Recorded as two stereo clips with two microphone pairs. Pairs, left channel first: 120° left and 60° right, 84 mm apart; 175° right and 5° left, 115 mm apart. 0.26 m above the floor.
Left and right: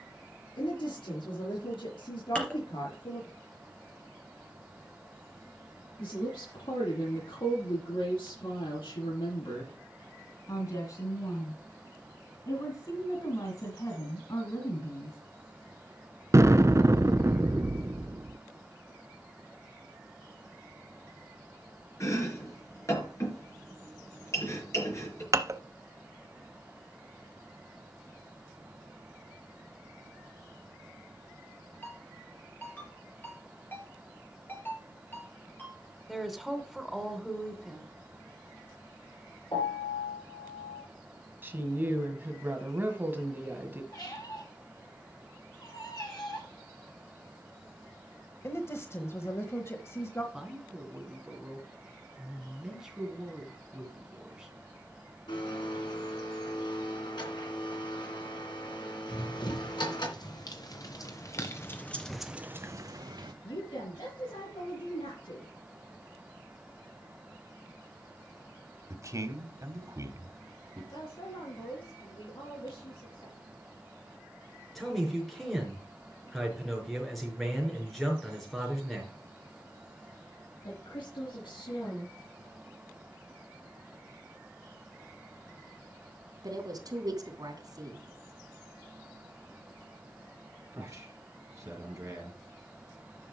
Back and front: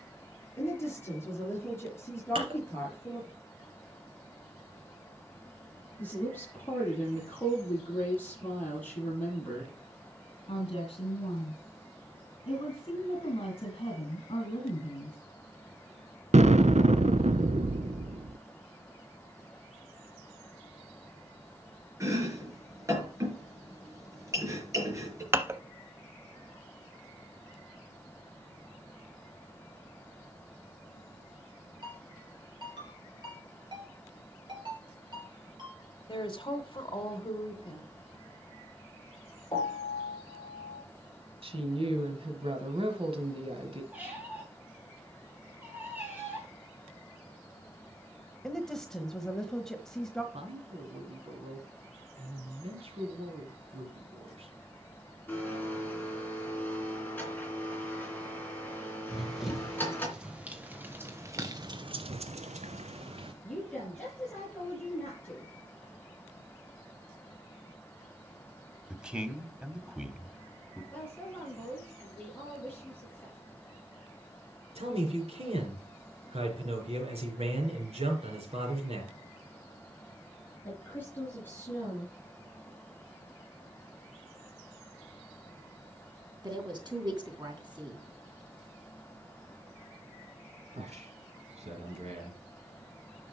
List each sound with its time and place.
0.6 s a woman speaking: 120° left, 5.5 m
2.4 s dishes clattering: 45° left, 3 m
6.0 s a woman speaking: 110° left, 6.5 m
10.5 s a woman speaking: 150° left, 3 m
16.3 s an explosion: 5° right, 0.6 m
22.0 s chopping: 70° left, 4.5 m
25.3 s dishes clattering: 55° right, 0.8 m
31.8 s a ringtone: 55° left, 4.5 m
36.1 s a woman speaking: 155° right, 1.1 m
39.5 s a piano: 140° left, 6.5 m
41.4 s a woman speaking: straight ahead, 1.6 m
43.9 s a squeak: 80° left, 6 m
48.4 s a woman speaking: 105° left, 1.1 m
50.3 s a man speaking: 25° left, 2.5 m
55.3 s a blender: 115° left, 3 m
59.1 s running footsteps: 95° left, 3 m; by 63.3 s 35° right, 1.2 m
63.4 s a woman speaking: 105° left, 5 m
68.9 s a man speaking: 75° right, 1.4 m
70.9 s a woman speaking: 110° left, 7 m
74.8 s a man speaking: 30° left, 5 m
80.6 s a woman speaking: 115° left, 4.5 m
86.4 s a woman speaking: 35° right, 2.5 m
90.7 s a man speaking: 5° right, 4.5 m